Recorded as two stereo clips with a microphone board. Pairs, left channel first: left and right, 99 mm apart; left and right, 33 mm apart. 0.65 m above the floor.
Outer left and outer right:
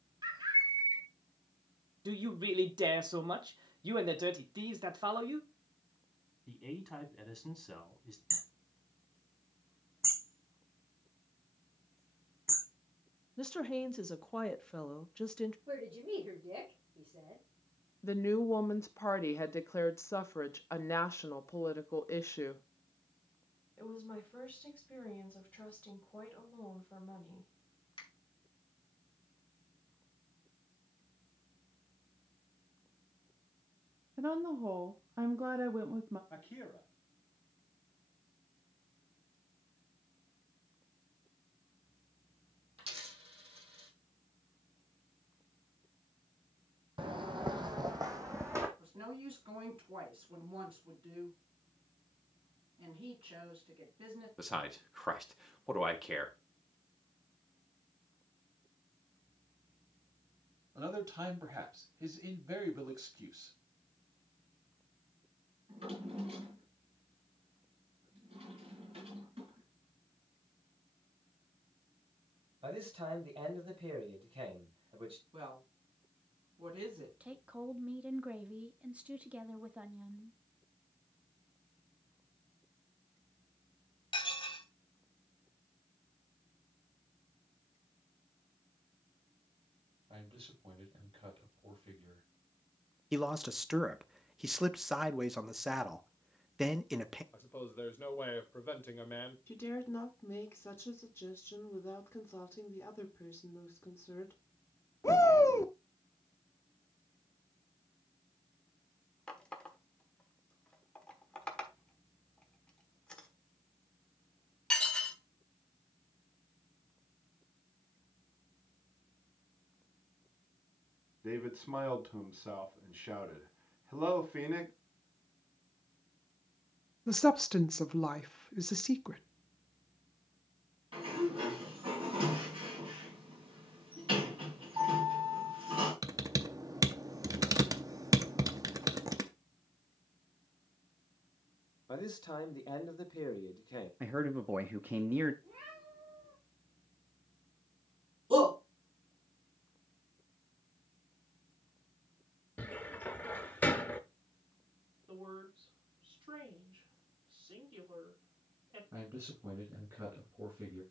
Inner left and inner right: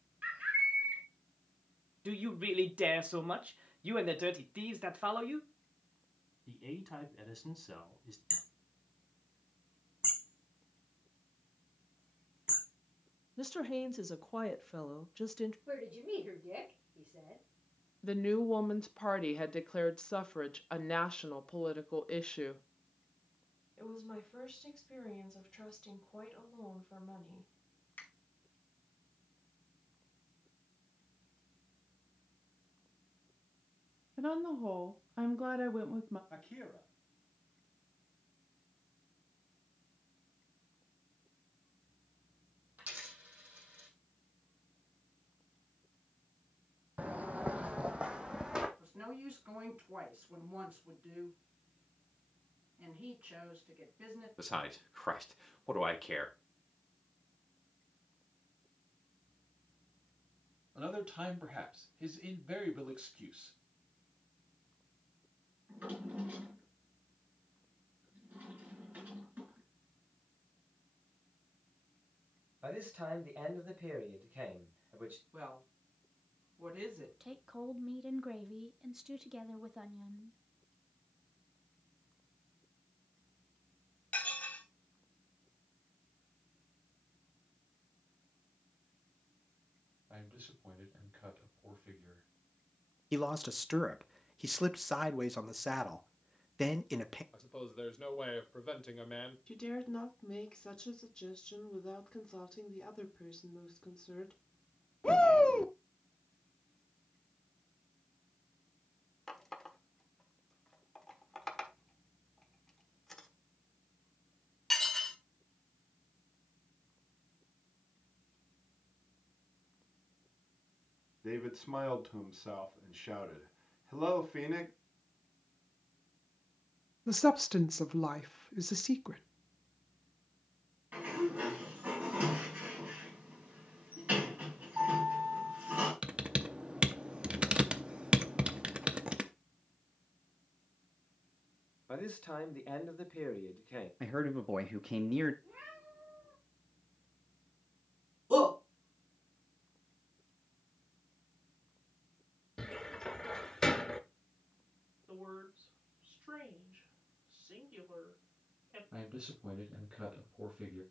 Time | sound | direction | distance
0.2 | a bird | 45° right (ahead or behind) | 1.6 m
2.0 | a man speaking | 50° right (ahead or behind) | 1.1 m
6.5 | a man speaking | 5° right (ahead or behind) | 1.6 m
8.3 | hammering | 30° right (ahead or behind) | 2.0 m
13.4 | a woman speaking | 5° left (ahead or behind) | 0.7 m
15.7 | a woman speaking | 65° right (ahead or behind) | 5 m
18.0 | a woman speaking | 30° left (ahead or behind) | 0.6 m
23.8 | a woman speaking | 15° left (ahead or behind) | 3.5 m
28.0 | a finger snap | 55° left (ahead or behind) | 2.5 m
34.2 | a woman speaking | 30° right (ahead or behind) | 0.7 m
36.3 | a man speaking | 25° left (ahead or behind) | 3.5 m
42.8 | a dropped coin | 80° right | 4 m
47.0 | footsteps | 60° right (ahead or behind) | 1.2 m
48.8 | a woman speaking | 65° right (ahead or behind) | 5.5 m
54.4 | a man speaking | centre (ahead or behind) | 1.3 m
60.8 | a man speaking | 40° right (ahead or behind) | 3 m
65.7 | a drawer | 80° right | 4.5 m
72.6 | a man speaking | 75° right (ahead or behind) | 3.5 m
75.3 | a woman speaking | 70° right (ahead or behind) | 5 m
77.2 | a woman speaking | 15° right (ahead or behind) | 1.0 m
84.1 | dishes clattering | 55° left (ahead or behind) | 0.9 m
90.1 | a man speaking | 75° right (ahead or behind) | 4 m
93.1 | a man speaking | 5° right (ahead or behind) | 0.6 m
97.3 | a man speaking | 20° left (ahead or behind) | 1.1 m
99.5 | a woman speaking | 20° left (ahead or behind) | 1.2 m
105.0 | a shout | 30° left (ahead or behind) | 0.8 m
109.3 | a running tap | 10° left (ahead or behind) | 1.3 m
114.7 | dishes clattering | 10° left (ahead or behind) | 1.0 m
121.2 | a man speaking | 20° right (ahead or behind) | 2 m
127.1 | a woman speaking | 5° left (ahead or behind) | 0.6 m
130.9 | a sliding door | 65° right (ahead or behind) | 4.5 m
136.0 | typing on a keyboard | 35° right (ahead or behind) | 0.6 m
141.9 | a man speaking | 45° left (ahead or behind) | 1.1 m
144.0 | a man speaking | 20° right (ahead or behind) | 0.6 m
145.4 | a cat meowing | 75° right (ahead or behind) | 6 m
148.3 | a shout | 65° right (ahead or behind) | 5.5 m
152.6 | a cupboard door | 15° left (ahead or behind) | 0.7 m
155.1 | a woman speaking | 60° right (ahead or behind) | 4.5 m
158.9 | a man speaking | 35° right (ahead or behind) | 3.5 m